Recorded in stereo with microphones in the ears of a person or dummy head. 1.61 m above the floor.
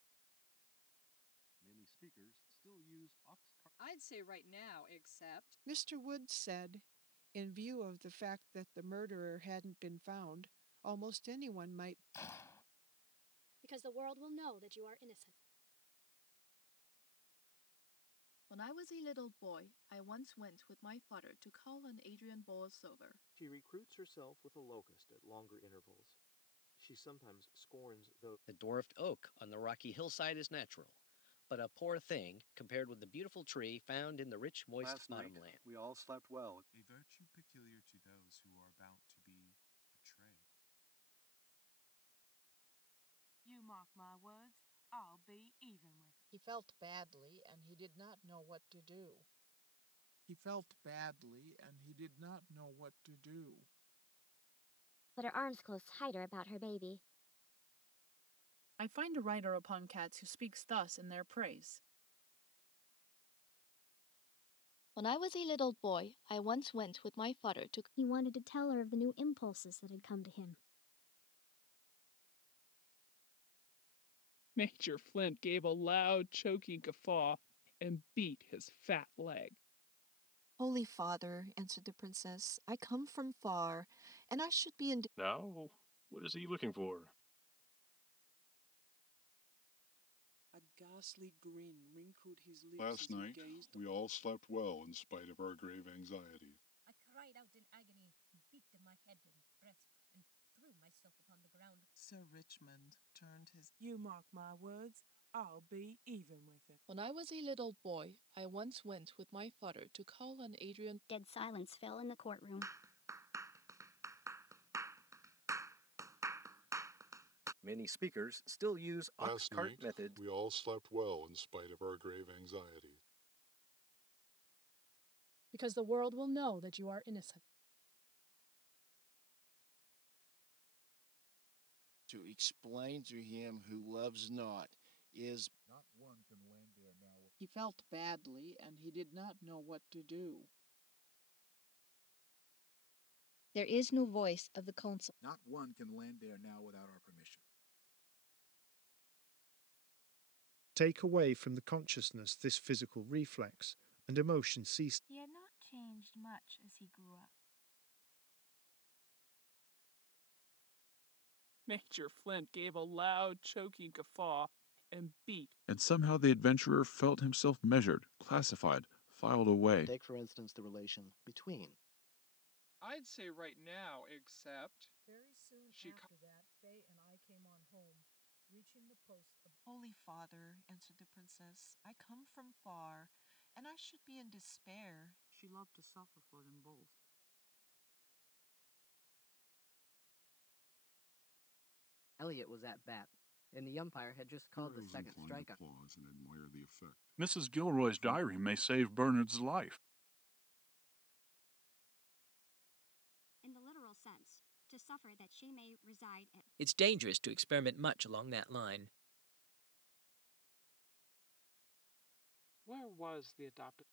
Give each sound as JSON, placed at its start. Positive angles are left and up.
{"t": 1.6, "sound": "a man speaking", "side_deg": 5}
{"t": 3.8, "sound": "a woman speaking", "side_deg": 55}
{"t": 5.7, "sound": "a woman speaking", "side_deg": -50}
{"t": 12.1, "sound": "a gunshot", "side_deg": 20}
{"t": 13.6, "sound": "a woman speaking", "side_deg": -45}
{"t": 18.5, "sound": "a woman speaking", "side_deg": 75}
{"t": 23.4, "sound": "a man speaking", "side_deg": 25}
{"t": 28.5, "sound": "a man speaking", "side_deg": 50}
{"t": 34.8, "sound": "a man speaking", "side_deg": -20}
{"t": 36.7, "sound": "a man speaking", "side_deg": 65}
{"t": 43.5, "sound": "a woman speaking", "side_deg": 5}
{"t": 46.3, "sound": "a woman speaking", "side_deg": -30}
{"t": 50.3, "sound": "a woman speaking", "side_deg": -75}
{"t": 55.2, "sound": "a woman speaking", "side_deg": 10}
{"t": 58.8, "sound": "a woman speaking", "side_deg": -45}
{"t": 65.0, "sound": "a woman speaking", "side_deg": 30}
{"t": 68.0, "sound": "a woman speaking", "side_deg": 75}
{"t": 74.6, "sound": "a woman speaking", "side_deg": 50}
{"t": 80.6, "sound": "a woman speaking", "side_deg": -20}
{"t": 85.2, "sound": "a man speaking", "side_deg": 0}
{"t": 90.5, "sound": "a woman speaking", "side_deg": -55}
{"t": 92.8, "sound": "a man speaking", "side_deg": 50}
{"t": 96.9, "sound": "a woman speaking", "side_deg": -60}
{"t": 102.0, "sound": "a woman speaking", "side_deg": 55}
{"t": 103.8, "sound": "a woman speaking", "side_deg": -50}
{"t": 106.9, "sound": "a woman speaking", "side_deg": -35}
{"t": 111.1, "sound": "a woman speaking", "side_deg": 35}
{"t": 112.6, "sound": "a clap", "side_deg": -20}
{"t": 117.6, "sound": "a man speaking", "side_deg": -20}
{"t": 119.2, "sound": "a man speaking", "side_deg": -35}
{"t": 125.5, "sound": "a woman speaking", "side_deg": -25}
{"t": 132.1, "sound": "a man speaking", "side_deg": -55}
{"t": 135.7, "sound": "a man speaking", "side_deg": -65}
{"t": 137.4, "sound": "a woman speaking", "side_deg": -35}
{"t": 143.6, "sound": "a woman speaking", "side_deg": 40}
{"t": 145.2, "sound": "a man speaking", "side_deg": 80}
{"t": 150.8, "sound": "a man speaking", "side_deg": -55}
{"t": 155.1, "sound": "a woman speaking", "side_deg": 10}
{"t": 161.7, "sound": "a woman speaking", "side_deg": -35}
{"t": 165.7, "sound": "a man speaking", "side_deg": 85}
{"t": 169.9, "sound": "a man speaking", "side_deg": 20}
{"t": 172.8, "sound": "a woman speaking", "side_deg": 0}
{"t": 175.1, "sound": "a woman speaking", "side_deg": -55}
{"t": 179.7, "sound": "a woman speaking", "side_deg": 0}
{"t": 185.3, "sound": "a woman speaking", "side_deg": -15}
{"t": 192.2, "sound": "a man speaking", "side_deg": 15}
{"t": 194.6, "sound": "a man speaking", "side_deg": 50}
{"t": 197.2, "sound": "a man speaking", "side_deg": -5}
{"t": 203.4, "sound": "a woman speaking", "side_deg": 35}
{"t": 206.6, "sound": "a man speaking", "side_deg": -70}
{"t": 212.7, "sound": "a woman speaking", "side_deg": 5}